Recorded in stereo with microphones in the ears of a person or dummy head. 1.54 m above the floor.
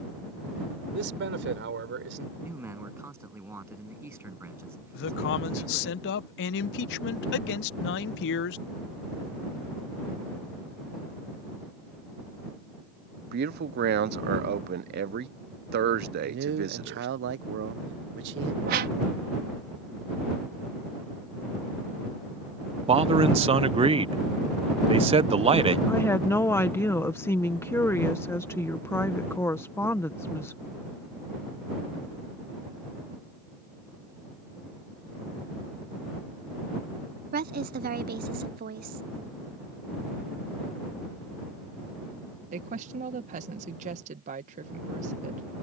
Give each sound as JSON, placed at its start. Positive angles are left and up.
{"t": 0.9, "sound": "a man speaking", "side_deg": -65}
{"t": 2.4, "sound": "a man speaking", "side_deg": -15}
{"t": 4.9, "sound": "a man speaking", "side_deg": 65}
{"t": 13.3, "sound": "a man speaking", "side_deg": -55}
{"t": 16.2, "sound": "a man speaking", "side_deg": -65}
{"t": 18.6, "sound": "a whoosh", "side_deg": -55}
{"t": 22.9, "sound": "a man speaking", "side_deg": -30}
{"t": 25.9, "sound": "a woman speaking", "side_deg": 10}
{"t": 37.3, "sound": "a woman speaking", "side_deg": -45}
{"t": 42.5, "sound": "a woman speaking", "side_deg": -40}